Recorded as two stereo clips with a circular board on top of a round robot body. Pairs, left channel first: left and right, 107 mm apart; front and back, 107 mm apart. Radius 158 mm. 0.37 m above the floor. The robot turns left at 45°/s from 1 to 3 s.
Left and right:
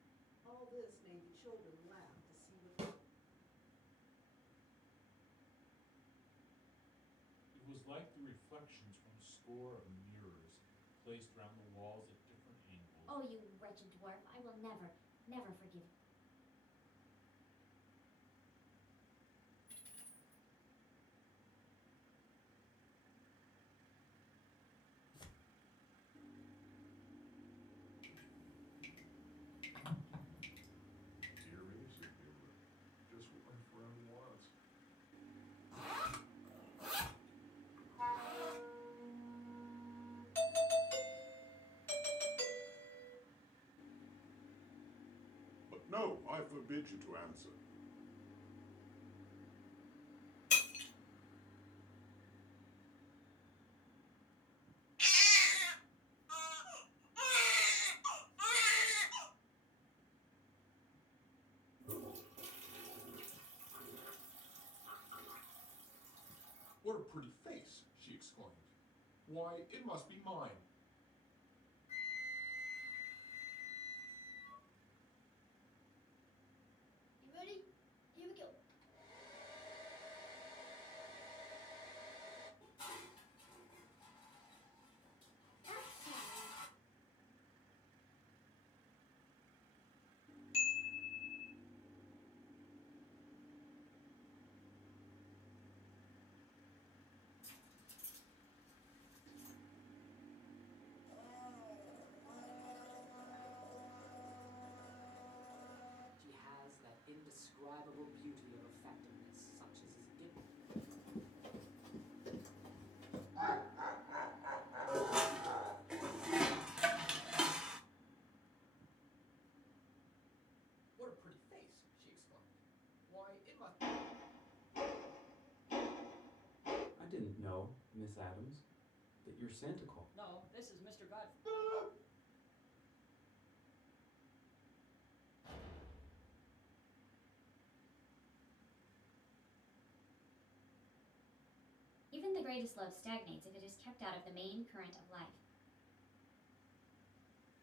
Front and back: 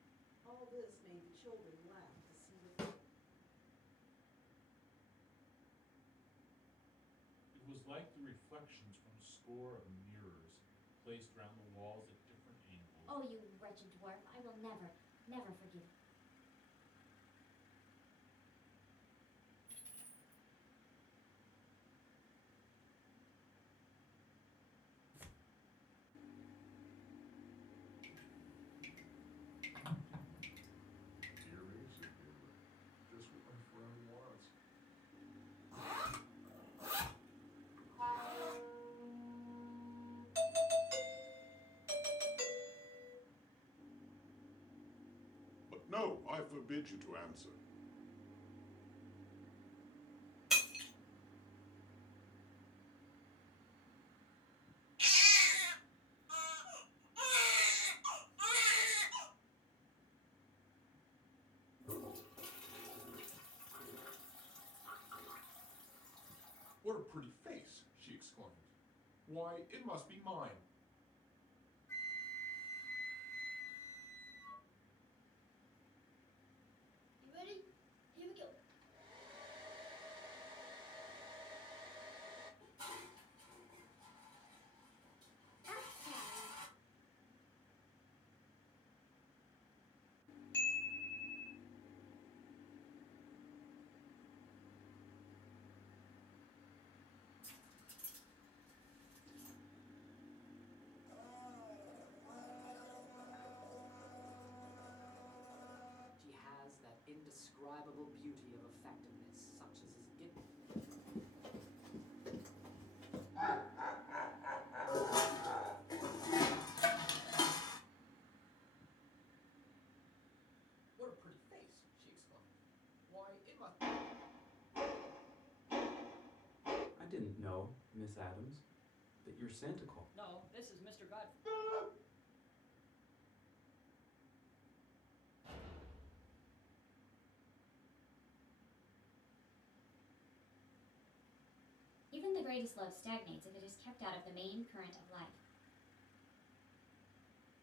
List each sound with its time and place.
0.4 s a woman speaking: 125° right, 1.7 m; by 2.7 s 160° left, 1.7 m
2.8 s a snare drum: 75° right, 1.1 m; by 2.9 s 80° right, 1.1 m
7.5 s a man speaking: 110° left, 1.8 m
13.1 s a woman speaking: 140° left, 1.7 m
19.7 s a dropped coin: 165° left, 2 m
25.1 s tearing paper: 115° left, 0.6 m
28.0 s dripping: 130° left, 1.1 m
31.4 s a man speaking: 140° left, 1.2 m
35.7 s a zipper: 170° right, 1.1 m
38.0 s a flute: 175° left, 1.2 m
40.4 s a doorbell: 140° left, 1.6 m
45.7 s a man speaking: 90° right, 0.8 m
50.5 s breaking glass: 95° left, 0.6 m
55.0 s a baby crying: 170° left, 1.0 m
61.8 s a toilet flushing: 85° right, 0.5 m
66.8 s a man speaking: 110° left, 1.2 m
71.9 s a flute: 65° left, 0.6 m
77.2 s a child speaking: 140° left, 1.7 m
78.7 s a hair dryer: 140° left, 1.4 m
82.6 s dishes clattering: 130° left, 1.6 m
85.7 s a child speaking: 75° left, 0.7 m
90.5 s a chime: 70° left, 1.2 m
97.4 s keys jangling: 105° left, 1.5 m
101.1 s a blender: 65° left, 1.0 m
106.2 s a man speaking: 105° right, 1.0 m
110.4 s running footsteps: 20° left, 0.5 m; by 113.2 s 105° left, 1.8 m
113.3 s laughter: 95° right, 1.5 m
114.9 s dishes clattering: 10° right, 0.6 m
121.0 s a man speaking: 135° left, 1.9 m
123.8 s ticking: 105° left, 0.6 m
127.0 s a man speaking: 85° left, 1.3 m
130.1 s a man speaking: 60° left, 0.9 m
131.4 s a shout: 105° right, 1.4 m
135.4 s an explosion: 145° left, 0.5 m
142.1 s a woman speaking: 15° left, 1.3 m